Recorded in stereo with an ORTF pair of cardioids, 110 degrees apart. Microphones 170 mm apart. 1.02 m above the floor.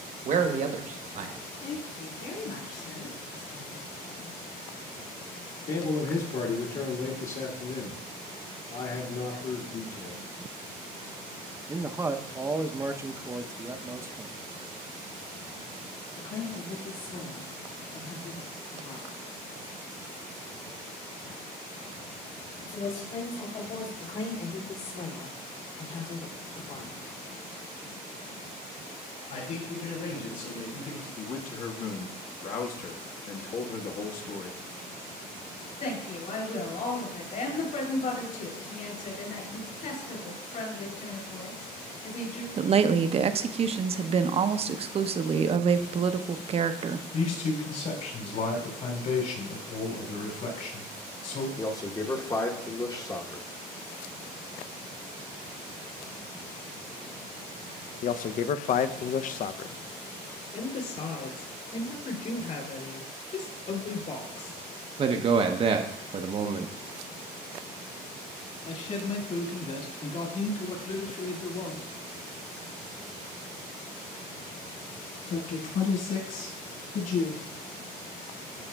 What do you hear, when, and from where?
0.2 s a man speaking: 50° right, 1.1 m
1.6 s a woman speaking: 60° left, 3.5 m
5.7 s a man speaking: 50° left, 1.5 m
11.7 s a man speaking: 15° right, 0.6 m
16.2 s a woman speaking: 60° left, 1.5 m
22.6 s a woman speaking: 55° left, 2.5 m
24.0 s a woman speaking: 70° left, 2.5 m
29.3 s a man speaking: 65° left, 3.5 m
31.2 s a man speaking: 60° left, 1.4 m
35.8 s a woman speaking: 55° left, 3 m
42.6 s a woman speaking: 40° right, 0.6 m
47.1 s a man speaking: 60° left, 3 m
51.6 s a man speaking: 20° left, 0.9 m
58.0 s a man speaking: 55° left, 0.6 m
60.5 s a woman speaking: 50° left, 3 m
65.0 s a man speaking: 35° right, 0.6 m
68.7 s a man speaking: 40° left, 1.8 m
75.3 s a woman speaking: 65° left, 4 m